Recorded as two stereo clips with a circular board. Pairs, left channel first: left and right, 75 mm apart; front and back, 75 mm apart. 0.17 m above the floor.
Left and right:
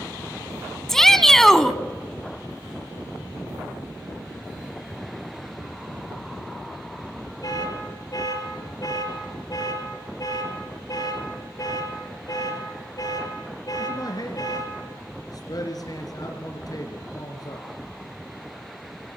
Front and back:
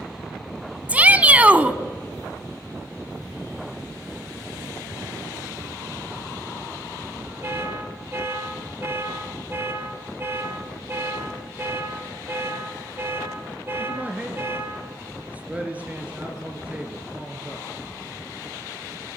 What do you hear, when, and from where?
0.9 s a shout: 165° left, 1.0 m
7.4 s an alarm: 125° left, 4.5 m
13.8 s a man speaking: 110° left, 2.5 m